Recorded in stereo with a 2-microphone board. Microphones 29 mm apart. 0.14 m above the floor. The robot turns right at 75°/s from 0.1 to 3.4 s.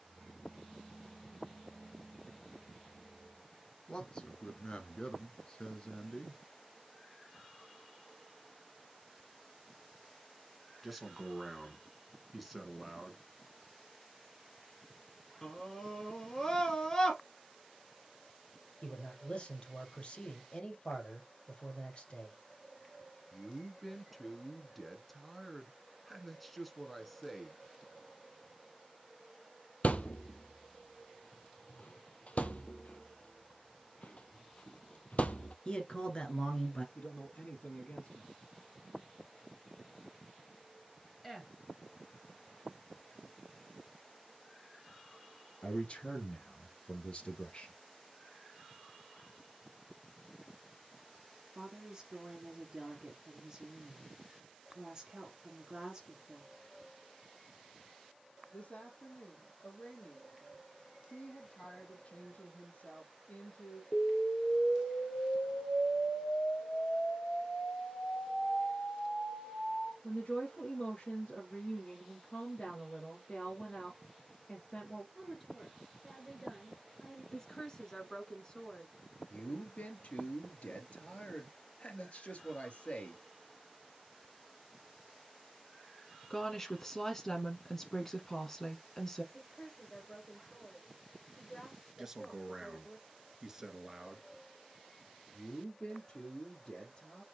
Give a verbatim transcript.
Lots of good men get 'em, says Andy. Guess I'll go around, he said aloud. He would not listen to our proceeding any farther before the next day. You've been too dead tired, and that's just what I say. He had called that longing, but we don't know anything against him. F. I return now from this digression. Father is going as a delegate from his union to ask help from the Glasgow folk. This afternoon, a rainy one, he had tired of changing himself into... When the joyful emotions of reunion had calmed down a little, they all went out and spent what wondrous work. Badly done. I am... His curses are broken swords. You've been too dead tired, and that's just what I say. Garnish with sliced lemon and sprigs of parsley, and serve. His curses are broken swords. He grasps. Guess I'll go around, he said aloud. You've been too dead tired.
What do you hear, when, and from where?
3.9 s a man speaking: 35° left (ahead or behind), 1.4 m
10.8 s a man speaking: centre (ahead or behind), 1.8 m
15.4 s a scream: 20° left (ahead or behind), 1.7 m
18.8 s a man speaking: 40° left (ahead or behind), 3 m
23.3 s a man speaking: 5° left (ahead or behind), 1.2 m
29.8 s a thud: 55° left (ahead or behind), 0.6 m
35.6 s a man speaking: 40° left (ahead or behind), 1.6 m
37.0 s a man speaking: 50° left (ahead or behind), 3.5 m
41.2 s a woman speaking: 5° left (ahead or behind), 2.5 m
45.6 s a man speaking: 50° left (ahead or behind), 1.8 m
51.5 s a woman speaking: 25° right (ahead or behind), 1.9 m
58.5 s a woman speaking: 65° left (ahead or behind), 3 m
63.9 s an explosion: 50° left (ahead or behind), 1.9 m
70.0 s a woman speaking: 40° left (ahead or behind), 2.5 m
75.2 s a woman speaking: 5° left (ahead or behind), 2.5 m
77.3 s a woman speaking: 25° left (ahead or behind), 1.1 m
79.3 s a man speaking: 50° left (ahead or behind), 2.5 m
86.3 s a woman speaking: 15° left (ahead or behind), 1.1 m
89.3 s a woman speaking: 20° left (ahead or behind), 2.5 m
92.0 s a man speaking: 15° right (ahead or behind), 1.5 m
95.3 s a man speaking: 30° left (ahead or behind), 2.5 m